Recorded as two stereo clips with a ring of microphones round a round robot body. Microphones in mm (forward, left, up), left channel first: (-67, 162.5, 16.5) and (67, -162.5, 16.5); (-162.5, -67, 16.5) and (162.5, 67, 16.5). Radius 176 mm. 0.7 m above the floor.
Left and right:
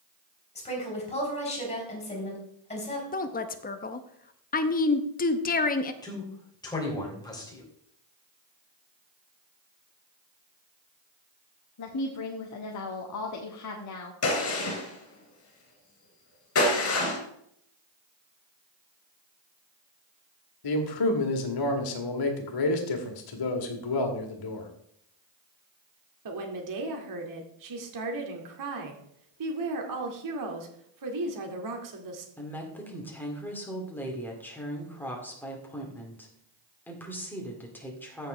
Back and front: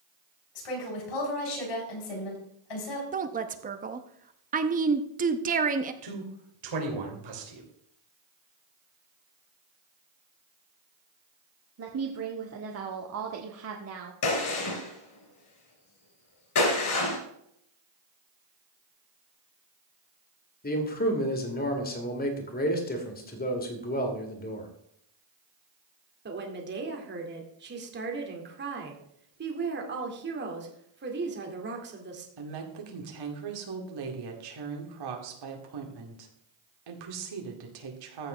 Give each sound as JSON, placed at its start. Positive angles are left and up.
{"t": 0.6, "sound": "a woman speaking", "azimuth_deg": -175, "distance_m": 4.5}
{"t": 3.1, "sound": "a woman speaking", "azimuth_deg": 70, "distance_m": 0.8}
{"t": 6.0, "sound": "a man speaking", "azimuth_deg": 35, "distance_m": 3.0}
{"t": 11.8, "sound": "a woman speaking", "azimuth_deg": 70, "distance_m": 1.2}
{"t": 14.2, "sound": "a gunshot", "azimuth_deg": 165, "distance_m": 3.0}
{"t": 20.6, "sound": "a man speaking", "azimuth_deg": 140, "distance_m": 2.0}
{"t": 26.2, "sound": "a woman speaking", "azimuth_deg": -35, "distance_m": 2.0}
{"t": 32.4, "sound": "a woman speaking", "azimuth_deg": 30, "distance_m": 2.5}